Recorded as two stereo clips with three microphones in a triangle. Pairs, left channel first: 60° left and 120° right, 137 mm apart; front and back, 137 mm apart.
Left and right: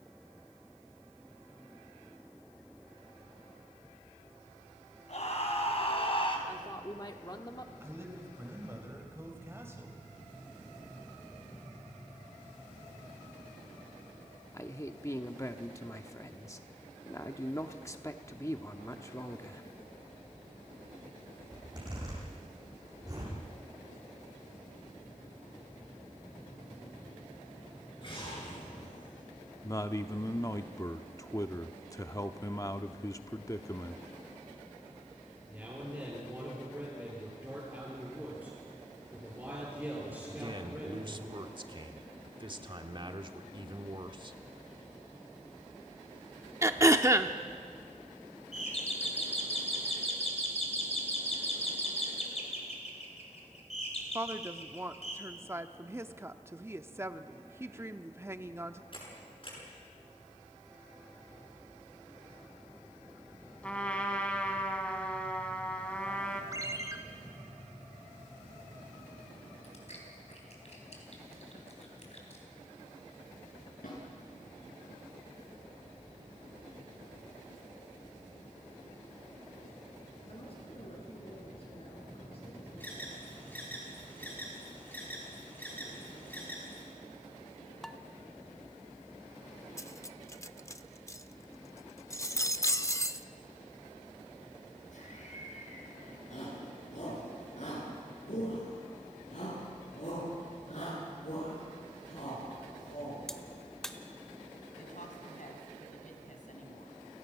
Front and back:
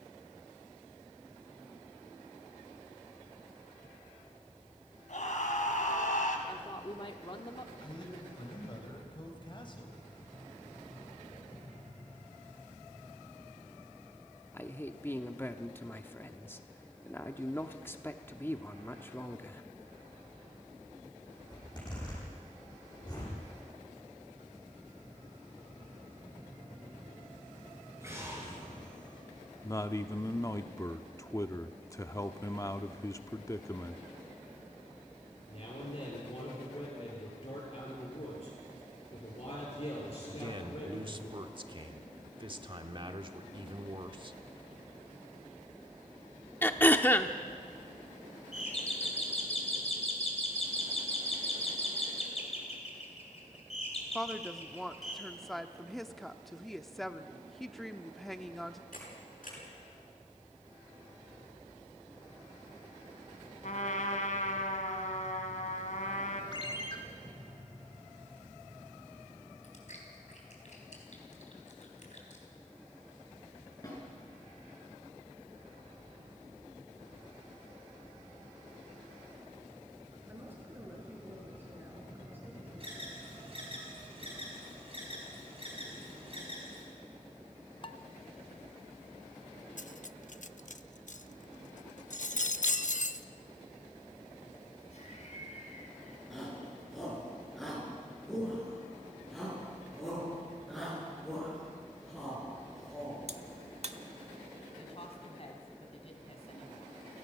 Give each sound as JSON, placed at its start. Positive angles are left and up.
{"t": 5.1, "sound": "a scream", "azimuth_deg": 25, "distance_m": 4.0}
{"t": 6.5, "sound": "a woman speaking", "azimuth_deg": 20, "distance_m": 1.4}
{"t": 7.8, "sound": "a man speaking", "azimuth_deg": -50, "distance_m": 3.5}
{"t": 14.5, "sound": "a man speaking", "azimuth_deg": 45, "distance_m": 1.0}
{"t": 21.5, "sound": "a zipper", "azimuth_deg": -60, "distance_m": 10.0}
{"t": 28.0, "sound": "an explosion", "azimuth_deg": 110, "distance_m": 7.0}
{"t": 29.6, "sound": "a man speaking", "azimuth_deg": 30, "distance_m": 0.8}
{"t": 35.5, "sound": "a man speaking", "azimuth_deg": -45, "distance_m": 8.0}
{"t": 40.3, "sound": "a man speaking", "azimuth_deg": -150, "distance_m": 1.2}
{"t": 46.6, "sound": "throat clearing", "azimuth_deg": -65, "distance_m": 0.8}
{"t": 48.5, "sound": "a doorbell", "azimuth_deg": 30, "distance_m": 3.0}
{"t": 54.1, "sound": "a woman speaking", "azimuth_deg": -85, "distance_m": 0.7}
{"t": 58.9, "sound": "a camera shutter", "azimuth_deg": 10, "distance_m": 7.0}
{"t": 63.6, "sound": "a trumpet", "azimuth_deg": -20, "distance_m": 2.0}
{"t": 66.5, "sound": "a ringtone", "azimuth_deg": -55, "distance_m": 1.7}
{"t": 69.6, "sound": "chewing", "azimuth_deg": 25, "distance_m": 3.5}
{"t": 73.8, "sound": "a snare drum", "azimuth_deg": 65, "distance_m": 7.5}
{"t": 80.3, "sound": "a woman speaking", "azimuth_deg": 105, "distance_m": 6.5}
{"t": 82.8, "sound": "an alarm", "azimuth_deg": 135, "distance_m": 5.0}
{"t": 87.8, "sound": "dishes clattering", "azimuth_deg": -25, "distance_m": 0.7}
{"t": 89.8, "sound": "cutlery clinking", "azimuth_deg": -10, "distance_m": 0.6}
{"t": 94.9, "sound": "laughter", "azimuth_deg": 35, "distance_m": 5.5}
{"t": 96.3, "sound": "a shout", "azimuth_deg": 90, "distance_m": 9.5}
{"t": 103.3, "sound": "a crack", "azimuth_deg": 145, "distance_m": 1.2}
{"t": 104.8, "sound": "a woman speaking", "azimuth_deg": 45, "distance_m": 3.5}